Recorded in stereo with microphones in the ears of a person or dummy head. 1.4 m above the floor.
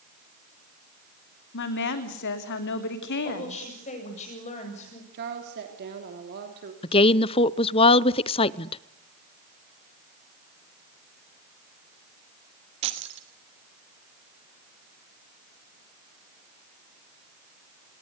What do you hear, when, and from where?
1.5 s a woman speaking: 60° left (ahead or behind), 3 m
3.2 s a woman speaking: 35° left (ahead or behind), 8 m
5.1 s a woman speaking: 55° right (ahead or behind), 3 m
6.8 s a woman speaking: 25° left (ahead or behind), 0.7 m
12.8 s keys jangling: 30° right (ahead or behind), 1.1 m